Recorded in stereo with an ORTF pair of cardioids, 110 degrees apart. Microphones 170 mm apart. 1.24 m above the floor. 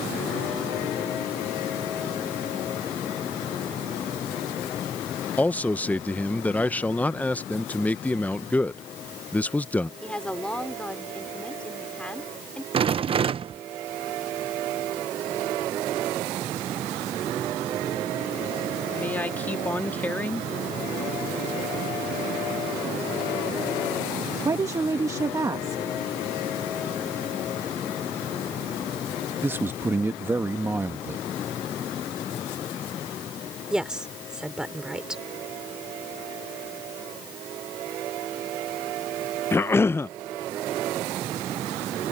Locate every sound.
5.4 s a man speaking: 10° left
10.0 s a woman speaking: 5° left
12.7 s a rattle: 30° right
18.9 s a woman speaking: 10° left
24.4 s a woman speaking: 20° right
29.4 s a man speaking: 10° right
33.7 s a woman speaking: 5° right
39.5 s a cough: 15° left